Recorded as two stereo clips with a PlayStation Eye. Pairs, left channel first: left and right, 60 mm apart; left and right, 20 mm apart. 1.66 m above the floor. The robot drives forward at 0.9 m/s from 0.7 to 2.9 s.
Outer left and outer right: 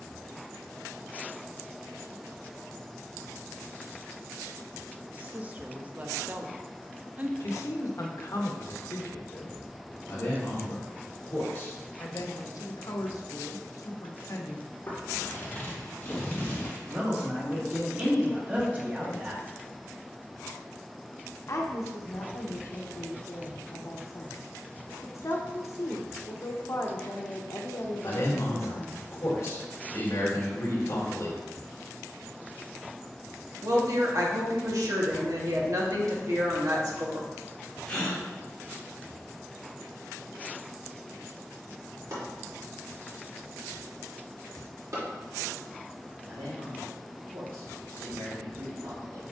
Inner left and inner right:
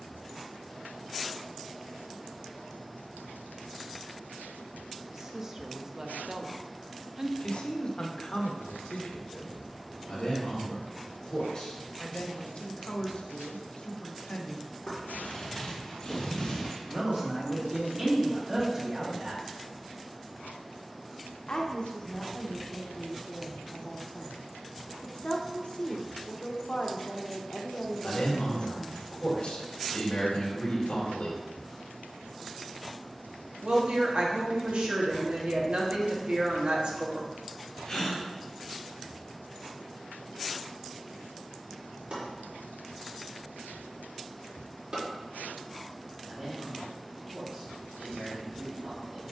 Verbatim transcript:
Sister was left alone, and she seemed uncommonly appreciative of their armor, horse, and then encouraged her to pretend. Rose and I would have given anything on earth to be out of that. Agnes was not understanding the feeling of all time. It felt so sweet to go far to generate every other day. Of their armor, horse, the American agreed thoughtfully. Well, dear, I hope you assured him that he had nothing to fear on that score.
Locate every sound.
5.1 s a woman speaking: 25° right (ahead or behind), 0.7 m
7.4 s a man speaking: 60° left (ahead or behind), 0.9 m
10.1 s a man speaking: 40° left (ahead or behind), 1.6 m
12.0 s a woman speaking: 65° left (ahead or behind), 0.9 m
14.9 s footsteps: 30° left (ahead or behind), 1.9 m; by 16.8 s 25° left (ahead or behind), 3.5 m
16.9 s a man speaking: 30° right (ahead or behind), 2.0 m
21.5 s a woman speaking: 55° left (ahead or behind), 1.0 m
28.0 s a man speaking: 55° left (ahead or behind), 2.5 m
33.6 s a woman speaking: 70° right (ahead or behind), 1.4 m
37.9 s a gasp: 15° left (ahead or behind), 2.0 m
42.1 s chopping: 60° right (ahead or behind), 3 m
46.3 s a man speaking: 75° right (ahead or behind), 2 m